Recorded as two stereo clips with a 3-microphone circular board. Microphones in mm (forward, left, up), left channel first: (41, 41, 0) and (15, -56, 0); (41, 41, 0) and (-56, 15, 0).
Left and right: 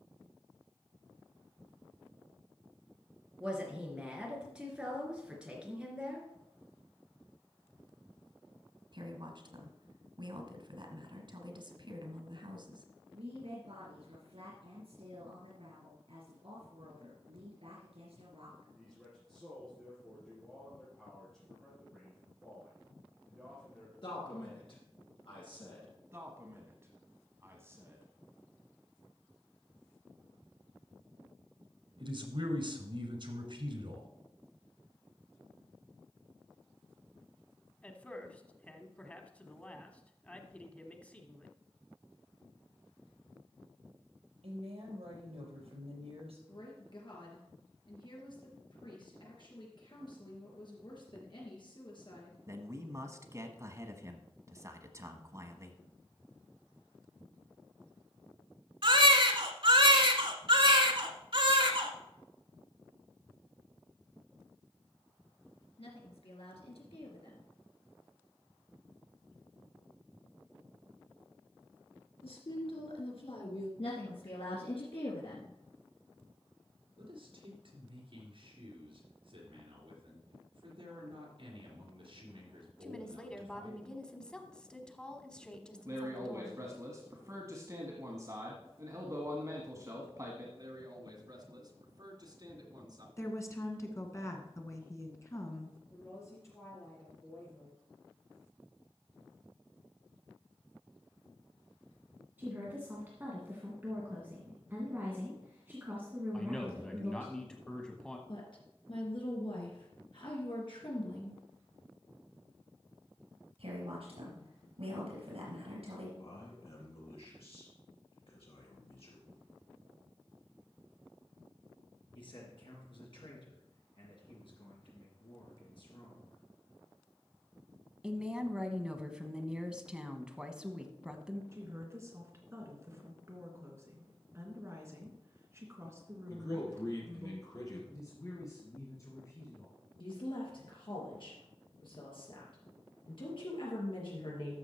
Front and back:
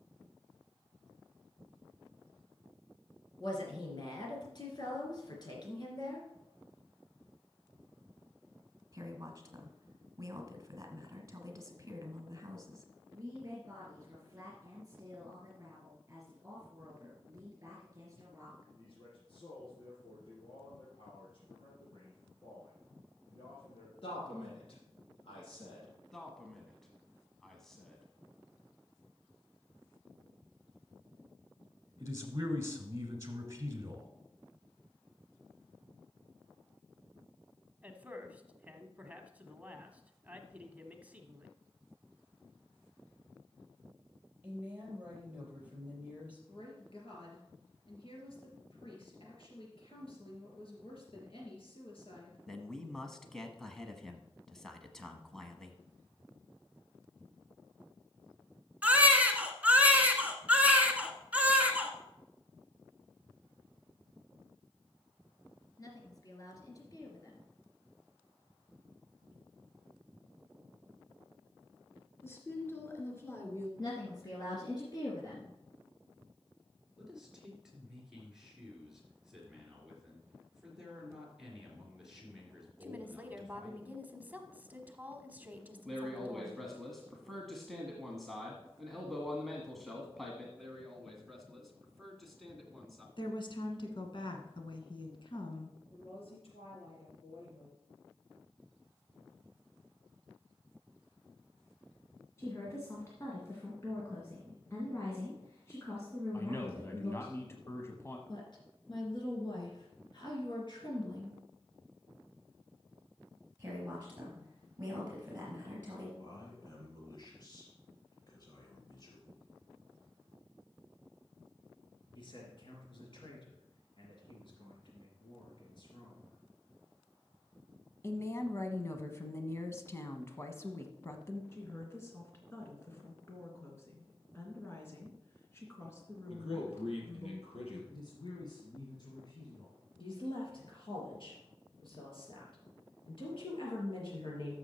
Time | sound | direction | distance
3.4 | a woman speaking | 25° right | 3.5 m
8.9 | a woman speaking | 115° right | 1.9 m
13.1 | a woman speaking | 105° right | 3.5 m
18.8 | a man speaking | 15° right | 3.5 m
24.0 | a man speaking | 40° left | 6 m
26.1 | a man speaking | 65° right | 1.2 m
32.0 | a man speaking | 115° right | 1.9 m
37.8 | a man speaking | 135° left | 1.1 m
44.4 | a woman speaking | 90° right | 4.5 m
46.5 | a woman speaking | 40° left | 4 m
52.5 | a man speaking | 65° right | 1.2 m
58.8 | a baby crying | 90° right | 1.2 m
65.8 | a woman speaking | 65° left | 3 m
72.2 | a woman speaking | 75° left | 3 m
73.8 | a woman speaking | 55° left | 2.5 m
77.0 | a man speaking | 80° right | 3.5 m
82.8 | a woman speaking | 145° left | 1.1 m
85.8 | a man speaking | 70° right | 1.4 m
90.6 | a man speaking | 75° right | 2.5 m
93.2 | a woman speaking | 20° left | 1.9 m
95.9 | a woman speaking | 15° left | 4 m
102.4 | a woman speaking | 40° right | 2.5 m
106.3 | a man speaking | 5° left | 1.0 m
108.3 | a woman speaking | 45° left | 3 m
113.6 | a woman speaking | 95° right | 4 m
116.2 | a man speaking | 55° left | 4.5 m
122.2 | a man speaking | 45° left | 3.5 m
128.0 | a woman speaking | 25° right | 1.2 m
131.5 | a woman speaking | 45° right | 3 m
136.3 | a man speaking | 20° left | 3.5 m
137.9 | a man speaking | 30° left | 2 m
140.0 | a woman speaking | 45° left | 4 m